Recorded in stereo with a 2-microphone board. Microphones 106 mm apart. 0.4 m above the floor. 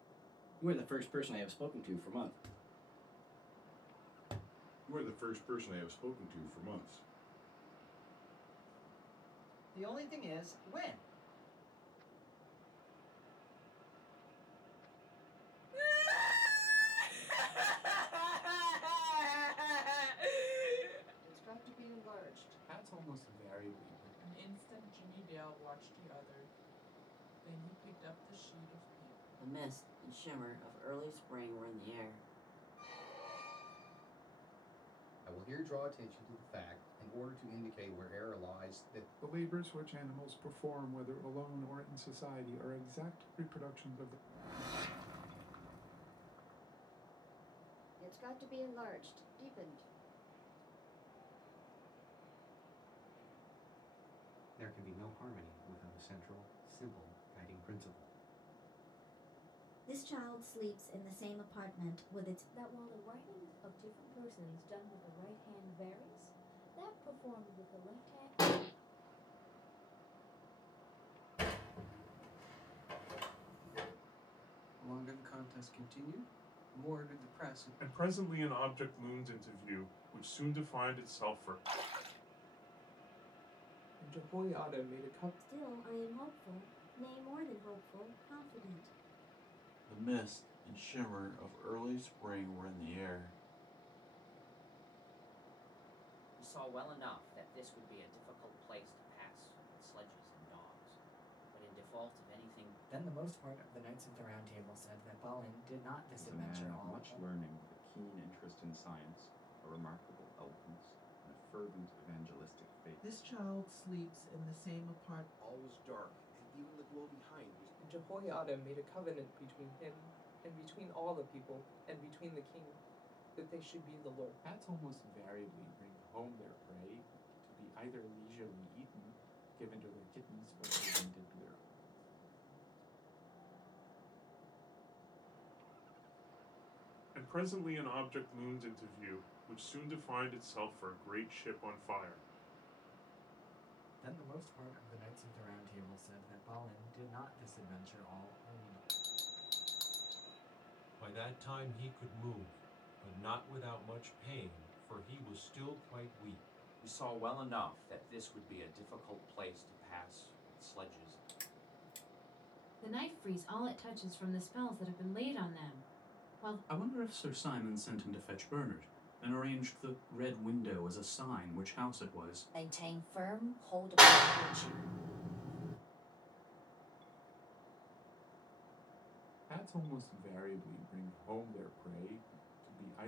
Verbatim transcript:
You are the first person I have spoken to for months. You are the first person I have spoken to for months. The only thing is, when? It's got to be enlarged. That's almost very weak. An instant, Jimmy Dale watched the other. Then he picked up the sheet of paper. The mist and shimmer of early spring were in the air. I will here draw attention to the fact, in order to indicate where error lies, that the labors which animals perform, whether alone or in society, are exact reproductions of the... It's got to be enlarged, deepened. There can be no harmony without a central, simple, guiding principle. This child sleeps in the same apartment with its... That while the writing of different persons done with the right hand varies, that performed with the left hand... The longer the contest continued, the more did the press... And presently an object looms into view, which soon defined itself for... And Jehoiada made a cup... Still, I am hopeful, nay, more than hopeful, confident. The mist and shimmer of early spring were in the air. We saw well enough that this would be a difficult place to pass with sledges and dogs, but in default of anything... Then the most part of the Knights of the Round Table said that Balin did not this adventure all... much learning, with a keen interest in science, a remarkable eloquence, and a fervent evangelistic faith. This child sleeps in the same apartment. All was dark, and even the glow behind was... And Jehoiada made a covenant between him, and between all the people, and between the king, that they should be the Lord. Cats almost invariably bring home their prey to be either leisurely eaten, given to their kittens, or given to their own. And presently an object loomed into view, which soon defined itself for a great ship on fire. Then the most part of the Knights of the Round Table said that Balin did not this adventure all alone. By that time he could move, but not without much pain, for he was still quite weak. We saw well enough that this would be a difficult place to pass with sledges. The knife frees all it touches from the spells that have been laid on them. Well, I wonder if Sir Simon sent him to fetch Bernard, and arranged the red window as a sign which house it was. Maintain firm hold upon virtue. Cats almost invariably bring home their prey to be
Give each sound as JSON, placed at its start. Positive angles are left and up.
{"t": 0.6, "sound": "a man speaking", "side_deg": 20, "distance_m": 0.9}
{"t": 2.4, "sound": "a thud", "side_deg": -50, "distance_m": 0.7}
{"t": 4.9, "sound": "a man speaking", "side_deg": -20, "distance_m": 1.2}
{"t": 9.7, "sound": "a woman speaking", "side_deg": 20, "distance_m": 1.7}
{"t": 15.7, "sound": "crying", "side_deg": -20, "distance_m": 0.6}
{"t": 21.2, "sound": "a woman speaking", "side_deg": 30, "distance_m": 1.2}
{"t": 22.7, "sound": "a man speaking", "side_deg": 5, "distance_m": 1.2}
{"t": 24.2, "sound": "a woman speaking", "side_deg": 35, "distance_m": 1.6}
{"t": 29.4, "sound": "a man speaking", "side_deg": -25, "distance_m": 1.0}
{"t": 32.8, "sound": "a squeak", "side_deg": 80, "distance_m": 1.2}
{"t": 35.3, "sound": "a man speaking", "side_deg": 10, "distance_m": 1.3}
{"t": 39.2, "sound": "a man speaking", "side_deg": -15, "distance_m": 1.0}
{"t": 44.2, "sound": "a whoosh", "side_deg": -35, "distance_m": 0.7}
{"t": 48.0, "sound": "a woman speaking", "side_deg": -15, "distance_m": 0.9}
{"t": 54.6, "sound": "a man speaking", "side_deg": 15, "distance_m": 1.4}
{"t": 59.9, "sound": "a woman speaking", "side_deg": 35, "distance_m": 0.9}
{"t": 62.5, "sound": "a woman speaking", "side_deg": 25, "distance_m": 1.2}
{"t": 68.4, "sound": "an explosion", "side_deg": 35, "distance_m": 0.6}
{"t": 71.4, "sound": "a sliding door", "side_deg": 20, "distance_m": 1.6}
{"t": 74.8, "sound": "a man speaking", "side_deg": 0, "distance_m": 1.4}
{"t": 77.8, "sound": "a man speaking", "side_deg": 35, "distance_m": 1.0}
{"t": 81.7, "sound": "a splash", "side_deg": -65, "distance_m": 0.5}
{"t": 84.0, "sound": "a woman speaking", "side_deg": -20, "distance_m": 0.9}
{"t": 85.4, "sound": "a woman speaking", "side_deg": 30, "distance_m": 0.9}
{"t": 89.9, "sound": "a man speaking", "side_deg": 20, "distance_m": 1.5}
{"t": 96.4, "sound": "a man speaking", "side_deg": 35, "distance_m": 1.2}
{"t": 102.9, "sound": "a man speaking", "side_deg": 5, "distance_m": 1.4}
{"t": 106.2, "sound": "a man speaking", "side_deg": 15, "distance_m": 0.7}
{"t": 113.0, "sound": "a woman speaking", "side_deg": 15, "distance_m": 1.9}
{"t": 115.4, "sound": "a man speaking", "side_deg": 10, "distance_m": 1.0}
{"t": 117.8, "sound": "a woman speaking", "side_deg": 0, "distance_m": 0.9}
{"t": 124.4, "sound": "a man speaking", "side_deg": -5, "distance_m": 0.9}
{"t": 130.6, "sound": "a camera shutter", "side_deg": 20, "distance_m": 1.4}
{"t": 137.2, "sound": "a man speaking", "side_deg": -5, "distance_m": 0.9}
{"t": 144.0, "sound": "a man speaking", "side_deg": 5, "distance_m": 1.8}
{"t": 148.9, "sound": "a bell", "side_deg": 0, "distance_m": 1.0}
{"t": 151.0, "sound": "a man speaking", "side_deg": 20, "distance_m": 1.7}
{"t": 156.8, "sound": "a man speaking", "side_deg": 30, "distance_m": 1.3}
{"t": 161.3, "sound": "crushing", "side_deg": 55, "distance_m": 1.0}
{"t": 162.8, "sound": "a woman speaking", "side_deg": 25, "distance_m": 1.3}
{"t": 166.7, "sound": "a man speaking", "side_deg": 0, "distance_m": 1.0}
{"t": 172.5, "sound": "a woman speaking", "side_deg": 15, "distance_m": 1.5}
{"t": 174.0, "sound": "a clap", "side_deg": -10, "distance_m": 0.7}
{"t": 179.5, "sound": "a man speaking", "side_deg": 20, "distance_m": 0.8}